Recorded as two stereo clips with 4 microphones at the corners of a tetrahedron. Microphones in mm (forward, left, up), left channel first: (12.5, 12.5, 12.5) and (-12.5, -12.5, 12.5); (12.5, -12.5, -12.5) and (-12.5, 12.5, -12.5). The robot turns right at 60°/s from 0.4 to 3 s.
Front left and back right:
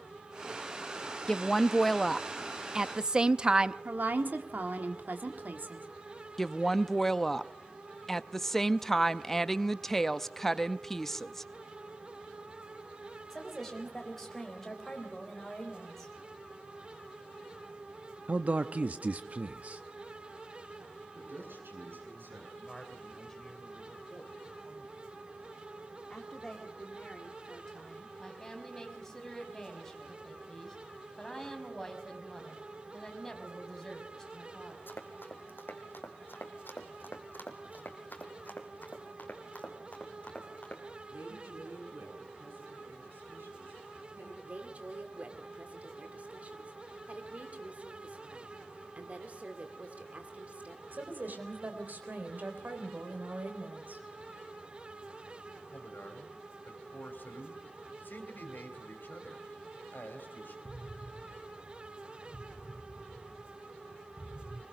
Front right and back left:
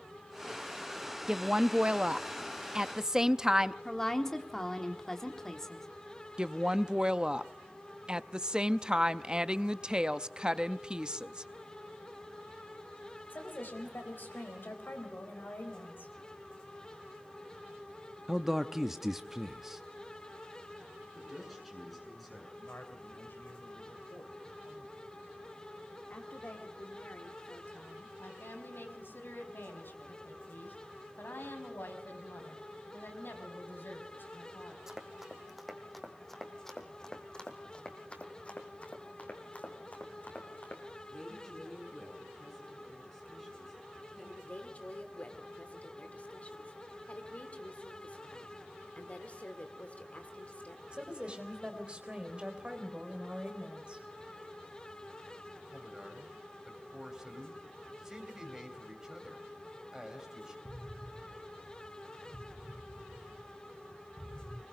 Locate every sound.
1.3 s a woman speaking: 90° left, 0.5 m; by 3.8 s 170° right, 0.5 m
3.9 s a woman speaking: 120° right, 1.6 m
6.4 s a woman speaking: 110° left, 0.6 m
13.3 s a woman speaking: 35° right, 4 m
18.3 s a man speaking: 145° right, 0.7 m
21.1 s a man speaking: 130° right, 9 m
22.6 s a man speaking: 30° right, 3 m
26.1 s a woman speaking: 25° right, 1.8 m
28.2 s a woman speaking: 30° right, 4.5 m
34.9 s running footsteps: 60° left, 2.5 m; by 40.8 s 5° right, 3.5 m
41.1 s a woman speaking: 125° right, 8 m
44.5 s a woman speaking: 90° right, 2 m
50.9 s a woman speaking: 165° right, 3.5 m
55.7 s a man speaking: 65° left, 3.5 m
60.6 s an explosion: 90° left, 1.5 m